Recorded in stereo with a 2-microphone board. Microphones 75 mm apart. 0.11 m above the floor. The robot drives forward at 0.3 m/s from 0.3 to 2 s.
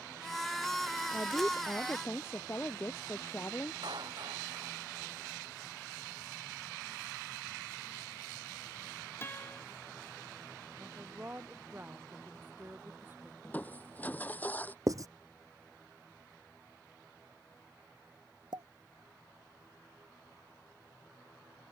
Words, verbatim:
Are these all the thanks to fellow gifts for traveling? And the rod of brown can be stirred with the sprinkles.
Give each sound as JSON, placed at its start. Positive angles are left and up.
{"t": 1.1, "sound": "a woman speaking", "side_deg": 35}
{"t": 3.8, "sound": "a clap", "side_deg": -65}
{"t": 9.2, "sound": "a guitar", "side_deg": 30}
{"t": 10.8, "sound": "a woman speaking", "side_deg": -25}
{"t": 13.4, "sound": "crushing", "side_deg": 20}
{"t": 14.9, "sound": "writing", "side_deg": -45}
{"t": 18.5, "sound": "a pop", "side_deg": -65}